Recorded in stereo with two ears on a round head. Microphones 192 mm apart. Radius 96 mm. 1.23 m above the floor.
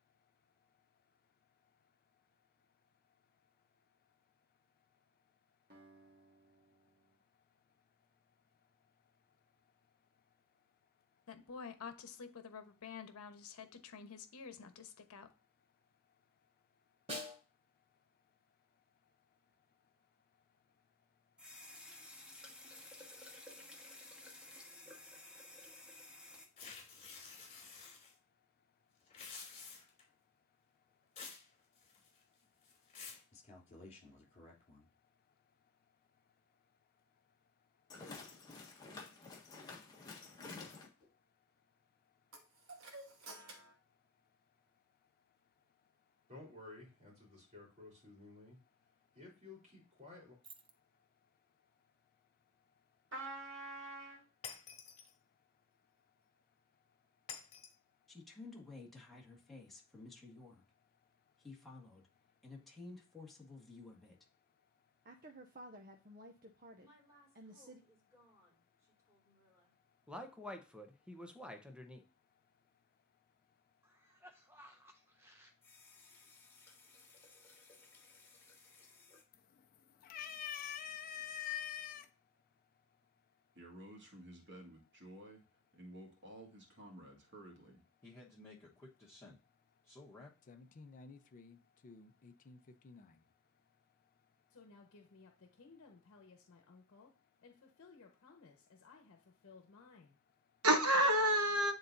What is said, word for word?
That boy ought to sleep with a rubber band around his head to train his ears not to stick out. His calculation was a correct one. Don't worry, answered the Scarecrow soothingly. If you'll keep quiet... She turned away to hide her face from Mister York. He followed, and obtained forcible view of it. After her father had from life departed, My last and the hope city is gone, she told Marilla. Like Whitefoot, he was white underneath. He arose from his bed with joy and woke all his comrades hurriedly. He had to make a quick descent, so rapid. seventeen ninety-three to eighteen fifty-nine. So now give me up the kingdom, Peleus my uncle, and fulfill your promise as I have fulfilled mine.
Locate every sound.
5.7 s a guitar: 50° right (ahead or behind), 1.6 m
11.3 s a woman speaking: 70° left (ahead or behind), 1.1 m
17.1 s a snare drum: 30° right (ahead or behind), 1.8 m
21.4 s a running tap: 5° right (ahead or behind), 1.2 m
26.6 s tearing paper: 30° left (ahead or behind), 3 m
33.3 s a man speaking: 30° left (ahead or behind), 3 m
37.9 s a rattle: 20° left (ahead or behind), 1.5 m
41.0 s a whoosh: 20° left (ahead or behind), 3.5 m
42.3 s a chime: 65° right (ahead or behind), 1.3 m
46.3 s a man speaking: 35° right (ahead or behind), 3 m
50.4 s keys jangling: 25° right (ahead or behind), 0.5 m
53.1 s a trumpet: 60° right (ahead or behind), 2.0 m
54.4 s breaking glass: 30° left (ahead or behind), 1.4 m
58.1 s a woman speaking: centre (ahead or behind), 1.9 m
65.0 s a woman speaking: 40° right (ahead or behind), 0.6 m
66.8 s a woman speaking: 15° right (ahead or behind), 4.5 m
70.1 s a man speaking: 5° right (ahead or behind), 0.8 m
73.8 s a cough: 10° right (ahead or behind), 0.5 m
75.6 s a running tap: 10° left (ahead or behind), 2.5 m
79.3 s a cat meowing: 40° left (ahead or behind), 0.6 m
83.5 s a man speaking: 55° right (ahead or behind), 1.8 m
88.0 s a man speaking: 15° left (ahead or behind), 1.2 m
90.4 s a man speaking: 40° left (ahead or behind), 0.7 m
94.5 s a woman speaking: 65° left (ahead or behind), 1.1 m
100.6 s a scream: 75° right (ahead or behind), 1.1 m